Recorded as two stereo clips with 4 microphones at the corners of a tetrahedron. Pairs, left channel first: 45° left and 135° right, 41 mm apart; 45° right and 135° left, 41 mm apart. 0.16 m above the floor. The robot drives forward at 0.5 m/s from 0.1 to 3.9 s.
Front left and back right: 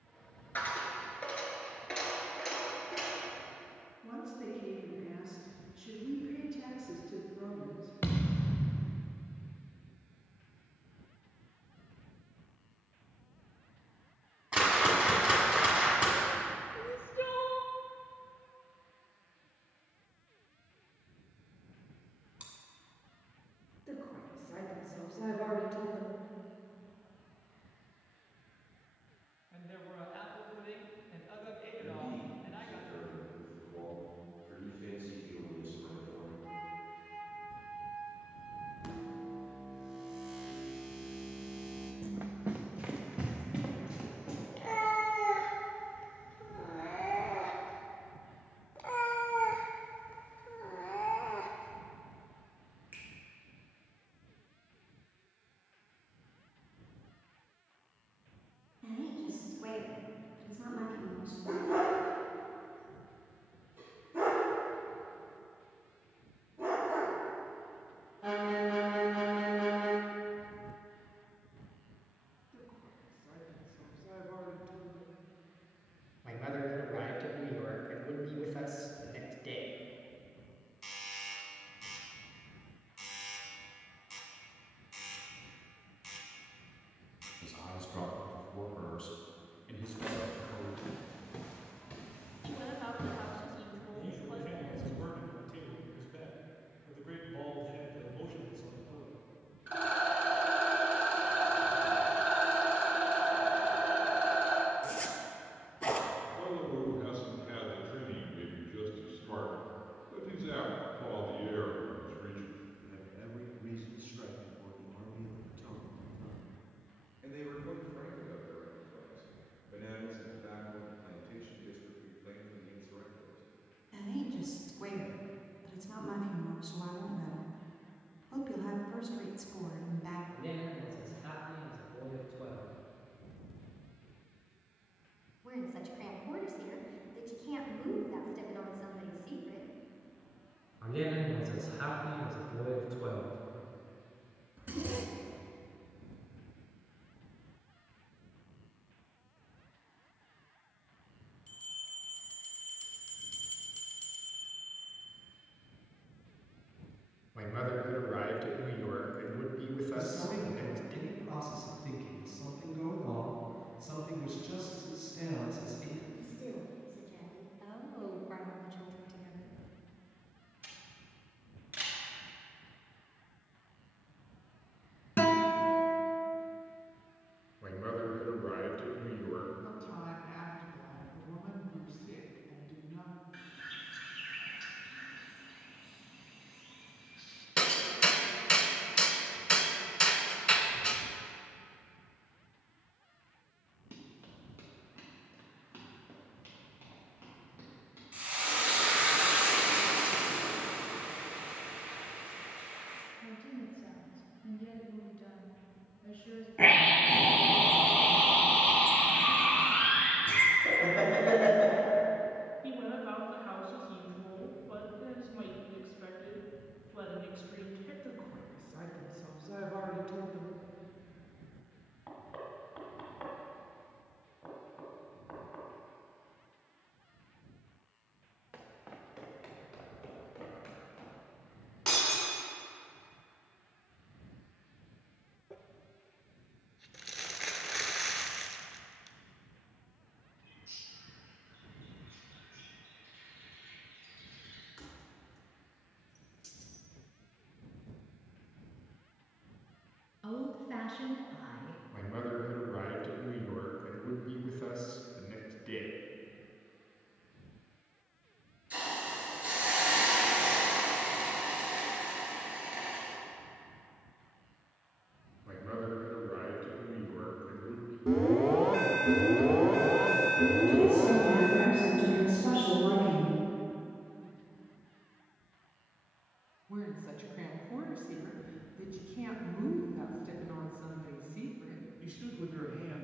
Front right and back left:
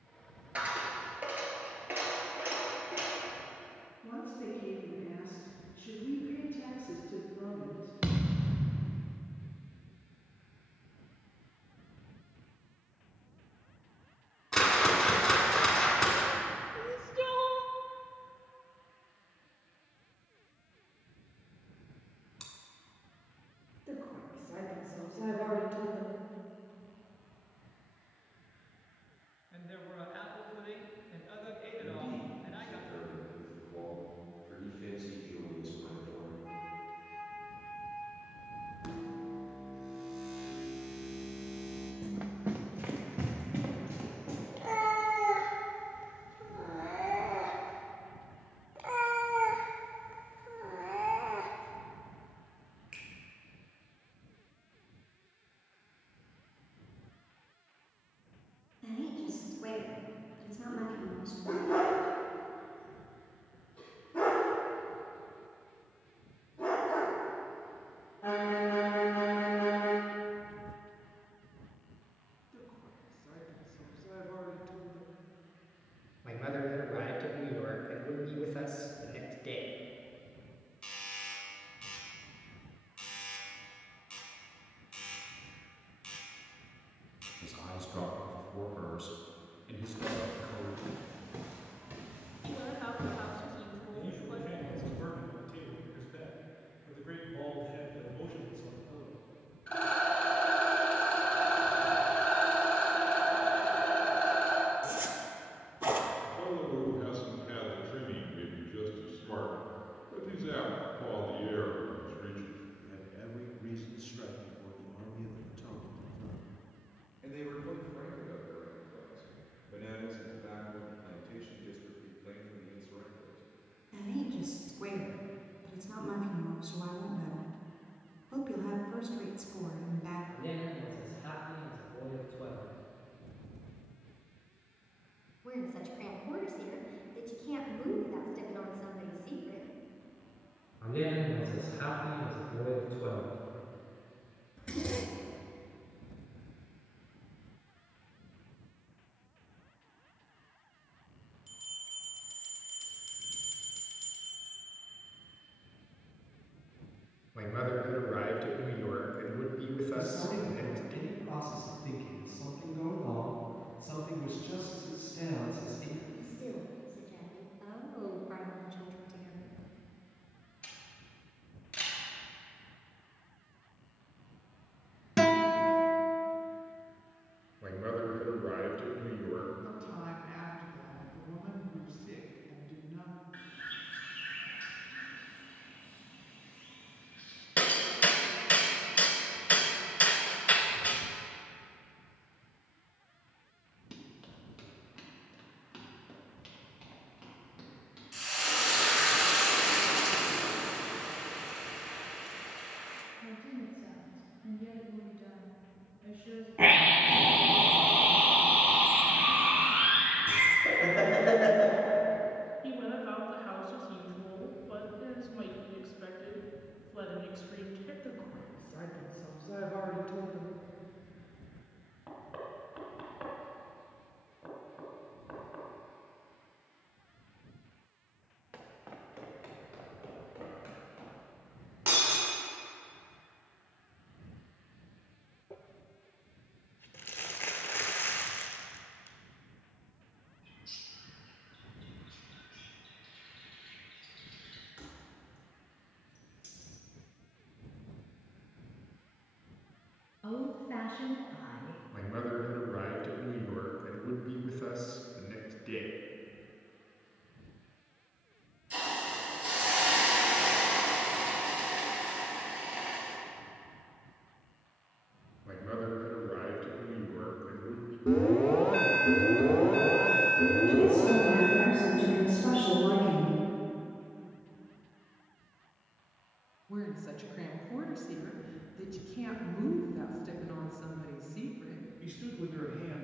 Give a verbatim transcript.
Once they came and asked, "Should we pay taxes to the Romans?" Stop. They're quite beside themselves. I've already told them. And there were apple pudding and Uggug ate it all. Indeed, And I said got Durham with a qualm. Pretty fancy Julius Plentiford. That ain't just swearing, but it's not my kind of swearing. They're quite beside themselves. I've already told them. My mother arrived in New York and would be with us the next day. His eyes dropped before hers, and his blood colored. He went about the house with youthful, The usual pleasant candle was burning on the table near his bed, where the great bald head lay motionless on the pillow. A fellow who hasn't had the training may be just as smart, but he's apt to paw the air out of his regent. You had every reason to strike before the army of the Potomac got done. And they were quite frank about their enterprise. Bananas and tobacco in the plantation district reclaimed from the insurrectos. That ain't just squaring, but it's not my funeral, so I won't go. Hope you'll have first-rate sport and bad. Lynn was as happy as a boy of twelve. We're in such cramped quarters here that you can't move without stepping on somebody's secret. Lynn was as happy as a boy of twelve. My mother had arrived at New York and would be with us. Besides that, with any process of thinking was something going on, something was just as it stands as ink. Be still, said Jackie. Oh, frowned the children together. My mother had arrived at New York. Some time after that, the woman grew sick and did not. How dim it sounds, and yet it will be done, as sure as it He went about the house as usual, but, as might be expected, fled in extreme terror. They're quite beside themselves. I've already told them. Old-fashioned pie. My mother had arrived at New York and would be with us the next day. My mother had arrived at New York and would be. Can't stop Aunt Betsy. She has a special liking. We're in such cramped quarters here that you can't move without stepping on somebody's secret. He stood with her hand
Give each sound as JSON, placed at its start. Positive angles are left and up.
{"t": 0.6, "sound": "a dropped coin", "azimuth_deg": 80, "distance_m": 1.3}
{"t": 4.0, "sound": "a woman speaking", "azimuth_deg": -65, "distance_m": 2.5}
{"t": 8.0, "sound": "a thud", "azimuth_deg": 80, "distance_m": 0.9}
{"t": 14.5, "sound": "a whoosh", "azimuth_deg": -115, "distance_m": 1.6}
{"t": 16.8, "sound": "crying", "azimuth_deg": 70, "distance_m": 0.6}
{"t": 22.4, "sound": "chewing", "azimuth_deg": -120, "distance_m": 1.1}
{"t": 23.9, "sound": "a woman speaking", "azimuth_deg": 125, "distance_m": 2.5}
{"t": 29.5, "sound": "a man speaking", "azimuth_deg": 0, "distance_m": 1.1}
{"t": 31.8, "sound": "a man speaking", "azimuth_deg": -145, "distance_m": 3.0}
{"t": 36.4, "sound": "a flute", "azimuth_deg": -150, "distance_m": 0.9}
{"t": 38.8, "sound": "a microwave", "azimuth_deg": 165, "distance_m": 1.4}
{"t": 42.0, "sound": "running footsteps", "azimuth_deg": -160, "distance_m": 0.5}
{"t": 44.5, "sound": "a cat meowing", "azimuth_deg": 110, "distance_m": 1.2}
{"t": 48.8, "sound": "a cat meowing", "azimuth_deg": 100, "distance_m": 0.8}
{"t": 52.9, "sound": "a finger snap", "azimuth_deg": -160, "distance_m": 1.9}
{"t": 58.8, "sound": "a woman speaking", "azimuth_deg": -110, "distance_m": 1.9}
{"t": 61.5, "sound": "a dog barking", "azimuth_deg": -105, "distance_m": 1.7}
{"t": 68.2, "sound": "a violin", "azimuth_deg": -65, "distance_m": 1.7}
{"t": 72.5, "sound": "a woman speaking", "azimuth_deg": -115, "distance_m": 1.2}
{"t": 76.2, "sound": "a man speaking", "azimuth_deg": -55, "distance_m": 1.2}
{"t": 80.8, "sound": "a doorbell", "azimuth_deg": -35, "distance_m": 1.5}
{"t": 87.4, "sound": "a man speaking", "azimuth_deg": 65, "distance_m": 1.2}
{"t": 89.8, "sound": "footsteps", "azimuth_deg": 170, "distance_m": 0.8}
{"t": 92.4, "sound": "a woman speaking", "azimuth_deg": -65, "distance_m": 1.0}
{"t": 93.9, "sound": "a man speaking", "azimuth_deg": -40, "distance_m": 1.4}
{"t": 99.7, "sound": "a rattle", "azimuth_deg": -100, "distance_m": 2.5}
{"t": 104.8, "sound": "a zipper", "azimuth_deg": 105, "distance_m": 0.8}
{"t": 106.2, "sound": "a man speaking", "azimuth_deg": -105, "distance_m": 1.6}
{"t": 112.8, "sound": "a man speaking", "azimuth_deg": -125, "distance_m": 1.4}
{"t": 117.2, "sound": "a man speaking", "azimuth_deg": -165, "distance_m": 2.5}
{"t": 123.9, "sound": "a woman speaking", "azimuth_deg": 120, "distance_m": 1.2}
{"t": 130.3, "sound": "a man speaking", "azimuth_deg": -95, "distance_m": 2.0}
{"t": 135.4, "sound": "a woman speaking", "azimuth_deg": -80, "distance_m": 1.3}
{"t": 140.8, "sound": "a man speaking", "azimuth_deg": -65, "distance_m": 2.5}
{"t": 144.6, "sound": "a zipper", "azimuth_deg": -110, "distance_m": 0.6}
{"t": 151.5, "sound": "a bell", "azimuth_deg": 90, "distance_m": 1.2}
{"t": 157.3, "sound": "a man speaking", "azimuth_deg": -45, "distance_m": 1.2}
{"t": 159.9, "sound": "a man speaking", "azimuth_deg": -80, "distance_m": 2.5}
{"t": 166.1, "sound": "a woman speaking", "azimuth_deg": -100, "distance_m": 2.5}
{"t": 167.6, "sound": "a woman speaking", "azimuth_deg": 135, "distance_m": 1.1}
{"t": 170.6, "sound": "a camera shutter", "azimuth_deg": -105, "distance_m": 1.7}
{"t": 175.2, "sound": "a guitar", "azimuth_deg": 35, "distance_m": 0.6}
{"t": 177.6, "sound": "a man speaking", "azimuth_deg": 105, "distance_m": 1.4}
{"t": 179.6, "sound": "a woman speaking", "azimuth_deg": 95, "distance_m": 1.9}
{"t": 183.3, "sound": "a bird", "azimuth_deg": -55, "distance_m": 1.5}
{"t": 187.6, "sound": "hammering", "azimuth_deg": -15, "distance_m": 0.6}
{"t": 193.9, "sound": "running footsteps", "azimuth_deg": -150, "distance_m": 1.9}
{"t": 198.1, "sound": "frying", "azimuth_deg": -145, "distance_m": 1.5}
{"t": 203.2, "sound": "a woman speaking", "azimuth_deg": 95, "distance_m": 2.5}
{"t": 206.6, "sound": "a scream", "azimuth_deg": 105, "distance_m": 2.5}
{"t": 210.7, "sound": "laughter", "azimuth_deg": -115, "distance_m": 1.3}
{"t": 212.6, "sound": "a woman speaking", "azimuth_deg": -155, "distance_m": 1.7}
{"t": 218.0, "sound": "a woman speaking", "azimuth_deg": -80, "distance_m": 1.7}
{"t": 222.1, "sound": "knocking", "azimuth_deg": 90, "distance_m": 1.3}
{"t": 228.5, "sound": "footsteps", "azimuth_deg": 180, "distance_m": 1.3}
{"t": 231.9, "sound": "breaking glass", "azimuth_deg": 125, "distance_m": 2.5}
{"t": 235.5, "sound": "crumpling", "azimuth_deg": -45, "distance_m": 0.6}
{"t": 240.4, "sound": "a bird", "azimuth_deg": -135, "distance_m": 2.5}
{"t": 244.8, "sound": "keys jangling", "azimuth_deg": 125, "distance_m": 1.2}
{"t": 250.2, "sound": "a woman speaking", "azimuth_deg": -55, "distance_m": 2.0}
{"t": 251.9, "sound": "a man speaking", "azimuth_deg": 15, "distance_m": 1.1}
{"t": 258.7, "sound": "a hiss", "azimuth_deg": 175, "distance_m": 1.6}
{"t": 265.4, "sound": "a man speaking", "azimuth_deg": -165, "distance_m": 1.8}
{"t": 268.1, "sound": "an alarm", "azimuth_deg": -55, "distance_m": 0.8}
{"t": 270.7, "sound": "a woman speaking", "azimuth_deg": -110, "distance_m": 2.5}
{"t": 276.7, "sound": "a woman speaking", "azimuth_deg": -135, "distance_m": 1.2}
{"t": 282.0, "sound": "a man speaking", "azimuth_deg": 175, "distance_m": 1.9}